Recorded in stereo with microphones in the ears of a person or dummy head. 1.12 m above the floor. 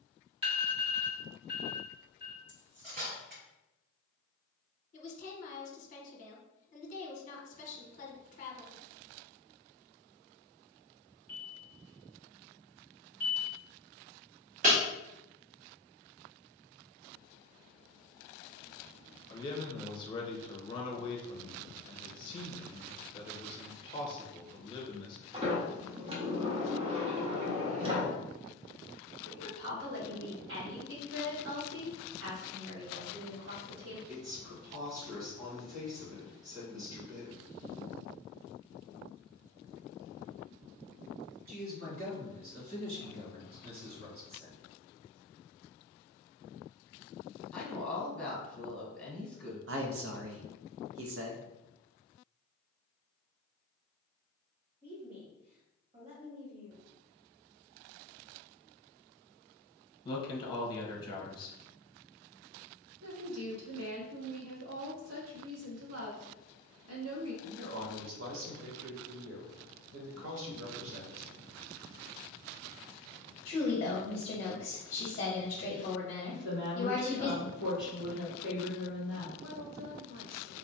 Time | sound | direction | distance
0.4 | an alarm | 25° right (ahead or behind) | 1.2 m
2.5 | cutlery clinking | 55° right (ahead or behind) | 1.8 m
4.9 | a woman speaking | 35° left (ahead or behind) | 0.9 m
11.3 | a bell | 30° left (ahead or behind) | 1.2 m
14.6 | breaking glass | 40° right (ahead or behind) | 1.2 m
19.3 | a man speaking | 25° left (ahead or behind) | 0.8 m
25.3 | a sliding door | 30° right (ahead or behind) | 0.7 m
29.3 | a woman speaking | 60° right (ahead or behind) | 1.9 m
34.1 | a woman speaking | 55° right (ahead or behind) | 1.7 m
41.5 | a man speaking | 55° right (ahead or behind) | 1.5 m
47.5 | a woman speaking | 10° left (ahead or behind) | 0.9 m
49.7 | a man speaking | 65° right (ahead or behind) | 0.6 m
54.8 | a woman speaking | 30° right (ahead or behind) | 1.2 m
60.0 | a man speaking | 25° left (ahead or behind) | 1.0 m
63.0 | a woman speaking | 80° right | 1.4 m
67.4 | a man speaking | 75° right (ahead or behind) | 0.8 m
73.5 | a woman speaking | 40° left (ahead or behind) | 0.8 m
76.3 | a woman speaking | 55° right (ahead or behind) | 1.9 m
79.4 | a woman speaking | 55° right (ahead or behind) | 0.6 m